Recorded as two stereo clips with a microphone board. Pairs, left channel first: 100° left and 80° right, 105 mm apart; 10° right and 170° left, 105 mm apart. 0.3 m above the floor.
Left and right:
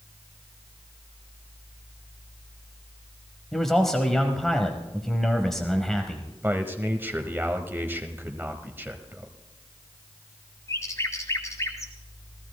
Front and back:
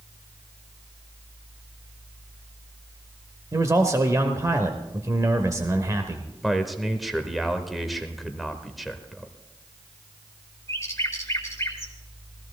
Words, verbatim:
There was also a young pilot, looking nervous and unhappy. By its nature, the allegation could not be checked out.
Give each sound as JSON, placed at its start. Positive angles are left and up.
{"t": 3.5, "sound": "a man speaking", "azimuth_deg": -175, "distance_m": 1.0}
{"t": 6.4, "sound": "a man speaking", "azimuth_deg": -100, "distance_m": 1.1}
{"t": 10.7, "sound": "a bird", "azimuth_deg": 45, "distance_m": 1.7}